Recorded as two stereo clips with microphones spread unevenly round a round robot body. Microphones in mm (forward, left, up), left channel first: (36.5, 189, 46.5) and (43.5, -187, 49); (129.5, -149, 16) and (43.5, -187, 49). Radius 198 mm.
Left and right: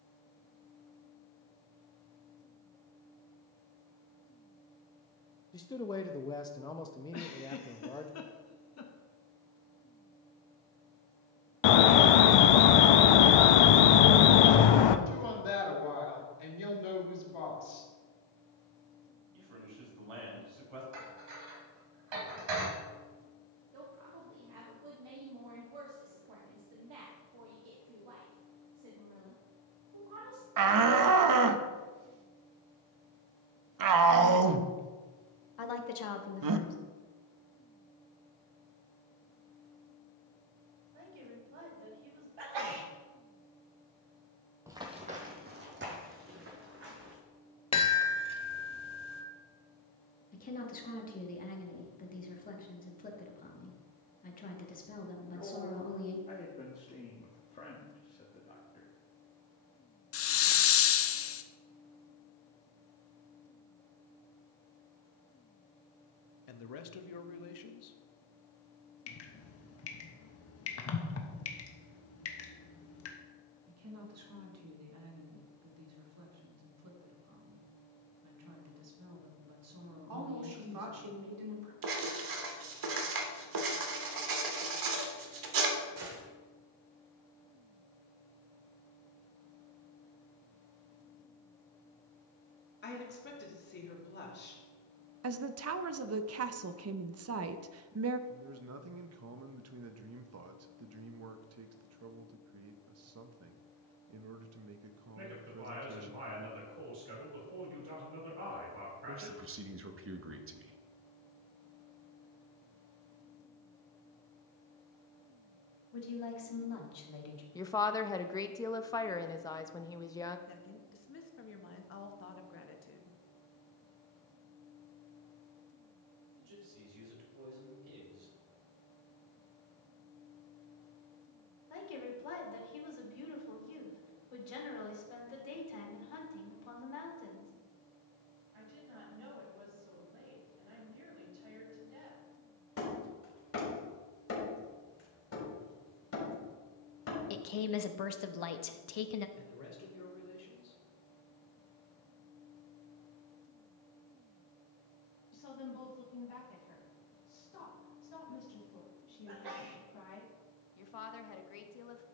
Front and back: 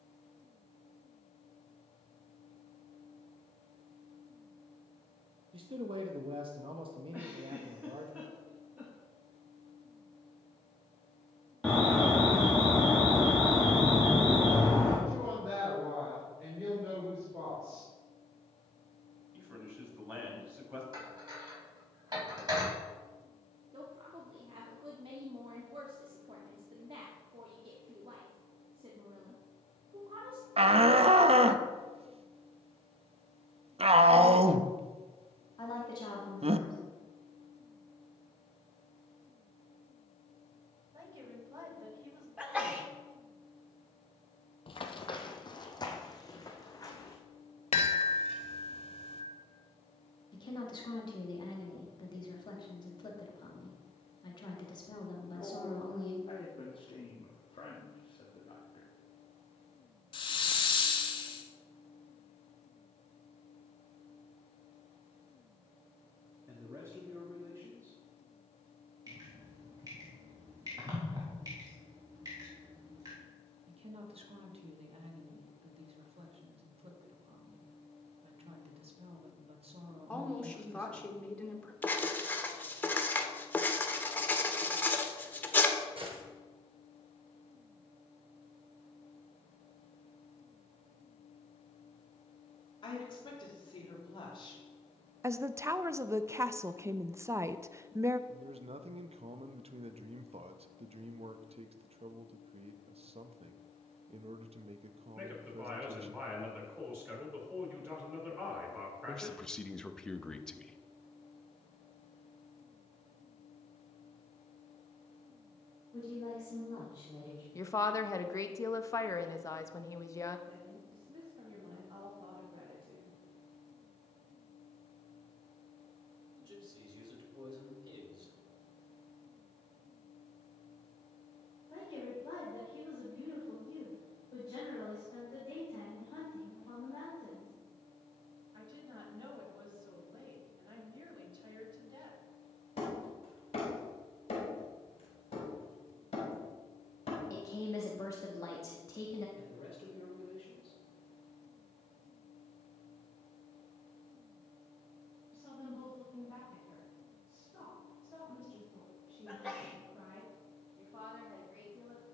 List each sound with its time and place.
5.5 s a man speaking: 165° left, 0.7 m
7.1 s a giggle: 110° left, 1.0 m
11.6 s an alarm: 105° left, 0.7 m
15.1 s a woman speaking: 110° left, 2.5 m
19.3 s a man speaking: 85° right, 4.5 m
20.9 s dishes clattering: 110° right, 3.5 m
23.7 s a woman speaking: 120° right, 1.5 m
30.6 s a shout: 125° right, 0.7 m
35.6 s a woman speaking: 65° left, 1.3 m
40.9 s a woman speaking: 105° right, 4.5 m
42.4 s a sneeze: 75° right, 2.5 m
44.7 s running footsteps: 10° right, 1.2 m; by 47.1 s 35° right, 3 m
47.7 s a chime: 15° left, 1.0 m
50.3 s a woman speaking: 25° left, 1.9 m
55.2 s a man speaking: 20° left, 1.4 m
60.1 s a hiss: 35° left, 0.7 m
66.5 s a man speaking: 120° left, 0.8 m
69.1 s dripping: 130° left, 1.0 m
73.7 s a woman speaking: 135° right, 1.8 m
80.1 s a woman speaking: 55° right, 2 m
81.8 s writing: 50° right, 1.4 m
86.0 s a gunshot: 140° right, 1.3 m
92.8 s a woman speaking: 30° left, 2.5 m
95.2 s a woman speaking: 75° right, 0.6 m
98.3 s a man speaking: 135° right, 0.7 m
105.2 s a man speaking: 80° right, 4 m
109.1 s a man speaking: 40° right, 0.9 m
115.9 s a woman speaking: 85° left, 1.9 m
117.5 s a woman speaking: 10° left, 0.6 m
120.5 s a woman speaking: 145° left, 1.0 m
126.4 s a man speaking: 110° right, 4.5 m
131.7 s a woman speaking: 90° left, 2 m
138.5 s a woman speaking: 120° right, 4.5 m
142.8 s hammering: 35° left, 4 m
147.3 s a woman speaking: 75° left, 0.9 m
149.4 s a man speaking: 45° left, 2.5 m
155.3 s a woman speaking: 110° left, 1.8 m
159.3 s a sneeze: 70° right, 4.5 m
160.8 s a woman speaking: 115° left, 0.9 m